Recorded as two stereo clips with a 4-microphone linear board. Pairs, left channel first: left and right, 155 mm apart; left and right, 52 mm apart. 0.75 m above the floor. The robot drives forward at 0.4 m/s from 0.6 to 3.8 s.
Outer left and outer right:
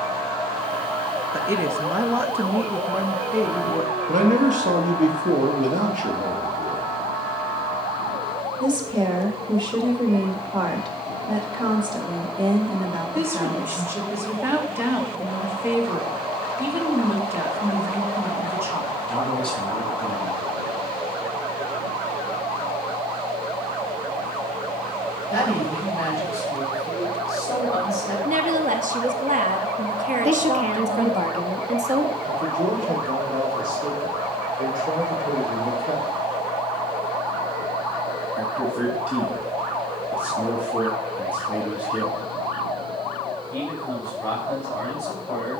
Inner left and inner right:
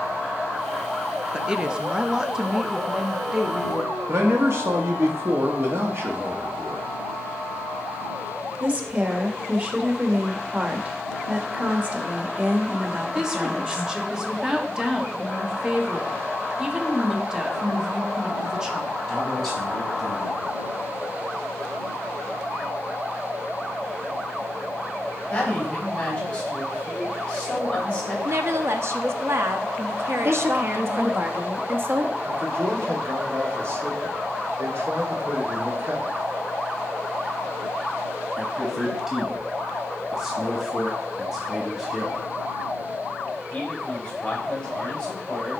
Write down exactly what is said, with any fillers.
But it is my lot to meet with men daily. But I never saw you before without your mother. This pair, who should have remained apart, met constantly in and about the house. This relationship is without doubt more favorable, even when looked at from the viewpoint of the child. Don't waste from what we're doing. That evening, Magic spoke so unsteady. Nevertheless, she was glad when the carriage they shook hands for the bargain, and so after George had gone out to sleep, they tried to put it in the cap. Chapter thirteen. The Snow Fort and Spider's Hill. Even whose Rocklands are in support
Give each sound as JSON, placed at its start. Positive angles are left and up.
{"t": 1.3, "sound": "a woman speaking", "side_deg": -15, "distance_m": 0.6}
{"t": 4.1, "sound": "a man speaking", "side_deg": -55, "distance_m": 1.0}
{"t": 8.6, "sound": "a woman speaking", "side_deg": -30, "distance_m": 1.4}
{"t": 13.2, "sound": "a woman speaking", "side_deg": -15, "distance_m": 1.4}
{"t": 19.1, "sound": "a man speaking", "side_deg": 5, "distance_m": 4.5}
{"t": 25.3, "sound": "a woman speaking", "side_deg": 20, "distance_m": 3.5}
{"t": 28.2, "sound": "a woman speaking", "side_deg": -55, "distance_m": 0.9}
{"t": 30.2, "sound": "a woman speaking", "side_deg": -50, "distance_m": 1.1}
{"t": 32.2, "sound": "a man speaking", "side_deg": -55, "distance_m": 2.5}
{"t": 38.4, "sound": "a man speaking", "side_deg": -10, "distance_m": 1.3}
{"t": 43.5, "sound": "a man speaking", "side_deg": 20, "distance_m": 5.5}